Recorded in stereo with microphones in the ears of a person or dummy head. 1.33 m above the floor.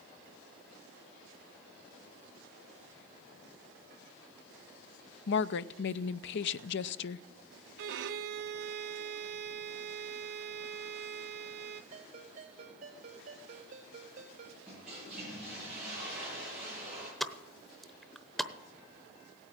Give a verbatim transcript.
Margaret made an impatient gesture.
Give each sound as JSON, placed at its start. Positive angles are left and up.
{"t": 5.3, "sound": "a woman speaking", "side_deg": 60, "distance_m": 0.6}
{"t": 7.8, "sound": "a violin", "side_deg": -70, "distance_m": 0.7}
{"t": 11.9, "sound": "a ringtone", "side_deg": -55, "distance_m": 4.0}
{"t": 14.7, "sound": "a toilet flushing", "side_deg": -10, "distance_m": 8.0}
{"t": 17.2, "sound": "a pop", "side_deg": 0, "distance_m": 0.9}